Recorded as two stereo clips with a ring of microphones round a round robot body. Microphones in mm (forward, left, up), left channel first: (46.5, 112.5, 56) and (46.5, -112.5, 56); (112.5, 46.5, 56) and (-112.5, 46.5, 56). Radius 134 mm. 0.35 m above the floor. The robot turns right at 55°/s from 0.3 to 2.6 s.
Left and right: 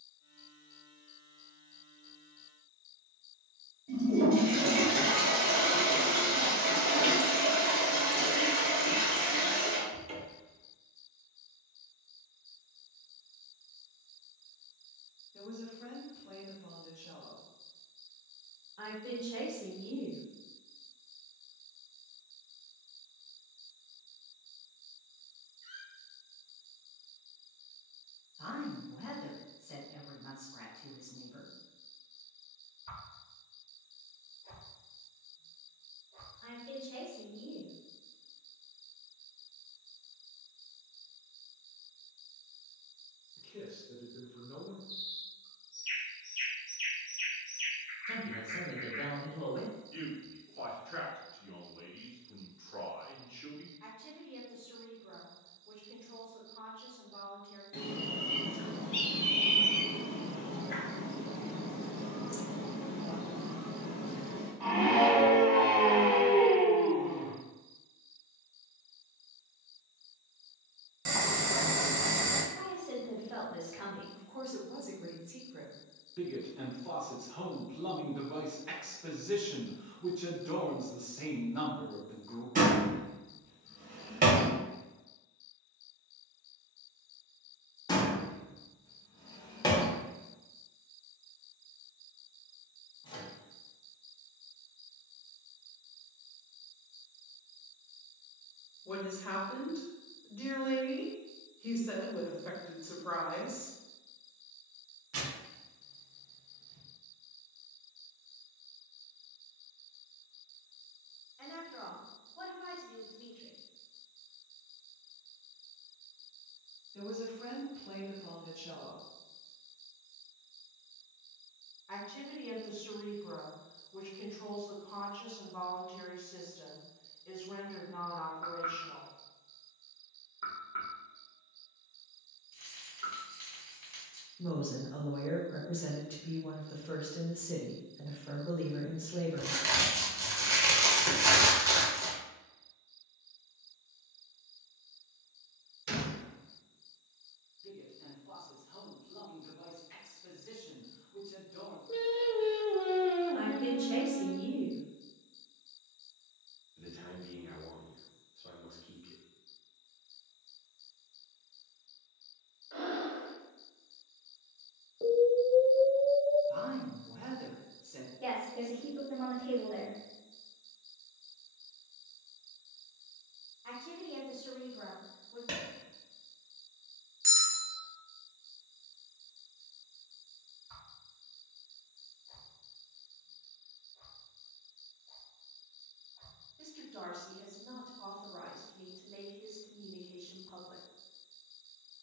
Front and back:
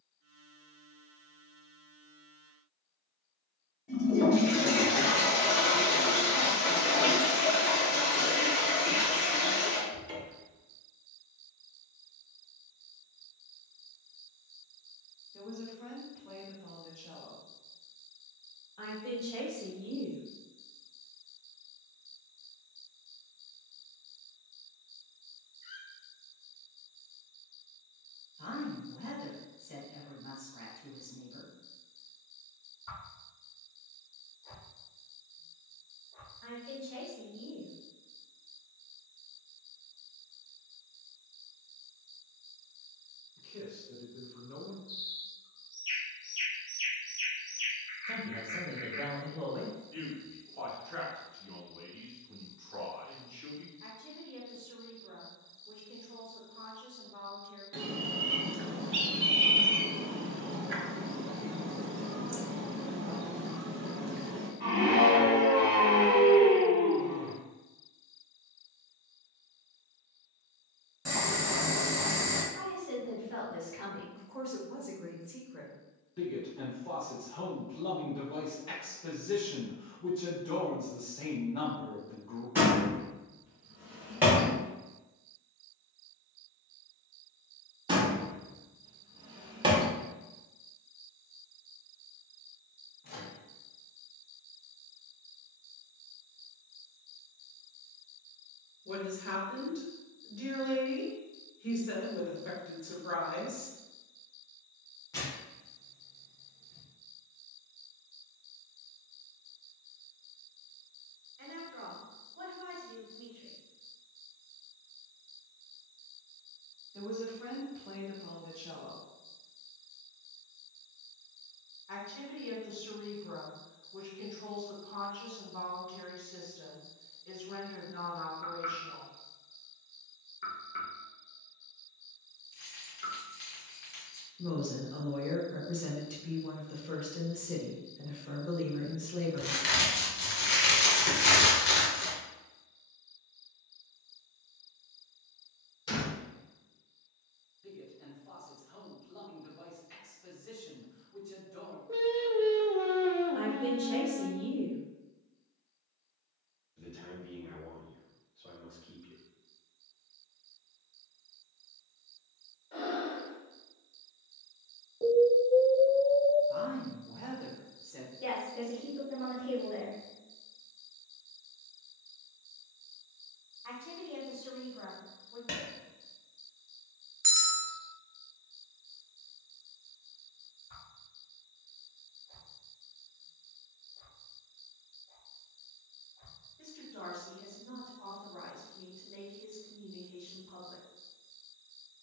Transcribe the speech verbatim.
There was a friend who played upon the cello. I've been chasing you. "Fine weather," said every muskrat to his neighbor. I've been chasing you. Kiss that had been for no one. Beauty, quite attractive to young ladies when you try, and she'll be Activity of the cerebrum, which controls the conscious and voluntary Hyacinth had felt this coming. Of course, it was a great secret. Spigot and Faucet's home plumbing device exposition, which adorns the same number of the gr- What has happened, dear lady? He said with affected surprise. And after all, what have I to do with Dmitri? There was a friend who played upon the cello. Activity of the cerebrum, which controls the conscious and voluntary system, is rendered non-operational. Mosen, a lawyer represented to be one of the first in the city and a firm believer in slavery. Spigot and Faucet's home plumbing device exposition, which adorns. I've been chasing you. For the time being, I want you, so I must keep you. "Fine weather," said. Yes, there's a heap of them on the table there. Activity of the cerebrum, which Mister Darcy has not authorized me to make his communication public.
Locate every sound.
3.9 s a toilet flushing: 50° right, 1.2 m
9.9 s a cupboard door: 125° right, 0.6 m
15.3 s a woman speaking: 80° left, 0.9 m
18.8 s a woman speaking: 45° right, 1.2 m
25.6 s a squeak: 40° left, 0.7 m
28.4 s a woman speaking: 25° left, 1.6 m
32.9 s a whoosh: 50° right, 1.3 m
36.4 s a woman speaking: 55° right, 1.8 m
43.4 s a man speaking: straight ahead, 1.1 m
44.9 s a bird: 65° left, 1.5 m
48.1 s a man speaking: 105° left, 1.1 m
49.9 s a man speaking: 75° left, 1.5 m
53.8 s a woman speaking: 155° right, 1.0 m
57.7 s a bird: 140° left, 0.6 m
64.6 s a scream: straight ahead, 1.9 m
71.0 s boiling: 90° right, 0.7 m
72.5 s a woman speaking: 10° right, 1.6 m
74.1 s a woman speaking: 70° right, 1.7 m
76.2 s a man speaking: 10° right, 1.0 m
82.5 s a door slam: 105° right, 0.9 m
87.9 s a door slam: 140° left, 0.6 m
93.0 s a microwave: 25° left, 0.8 m
98.8 s a woman speaking: 10° left, 1.3 m
105.1 s tearing paper: 75° right, 0.6 m
111.4 s a woman speaking: 175° left, 1.3 m
116.9 s a woman speaking: 105° left, 1.6 m
121.9 s a woman speaking: 10° left, 1.9 m
128.4 s knocking: 30° right, 1.0 m
132.5 s keys jangling: 40° right, 1.3 m
134.4 s a woman speaking: 15° left, 1.1 m
139.4 s a crack: 15° right, 0.7 m
145.9 s a door slam: 65° right, 0.8 m
147.6 s a man speaking: 90° left, 1.8 m
151.9 s singing: 120° left, 0.6 m
153.3 s a woman speaking: 50° right, 1.1 m
156.8 s a man speaking: 80° right, 1.1 m
162.7 s breathing: 65° right, 0.9 m
165.0 s an explosion: 5° right, 1.4 m
166.5 s a woman speaking: 60° right, 1.0 m
168.2 s a woman speaking: 5° right, 1.9 m
173.6 s a woman speaking: 115° right, 1.1 m
175.5 s a clap: 25° right, 1.0 m
177.2 s a bell: 165° right, 0.8 m
180.7 s a whoosh: 10° left, 1.7 m
186.6 s a woman speaking: 5° right, 1.8 m